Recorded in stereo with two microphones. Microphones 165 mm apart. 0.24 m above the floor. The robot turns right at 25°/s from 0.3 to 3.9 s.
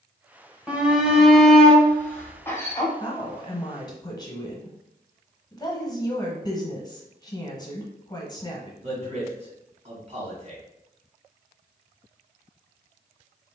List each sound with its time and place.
0.7 s a shout: 5° right (ahead or behind), 1.0 m; by 2.9 s 20° left (ahead or behind), 1.0 m
3.0 s a woman speaking: 30° left (ahead or behind), 1.0 m; by 8.7 s 25° left (ahead or behind), 1.0 m
8.8 s a man speaking: 40° right (ahead or behind), 1.8 m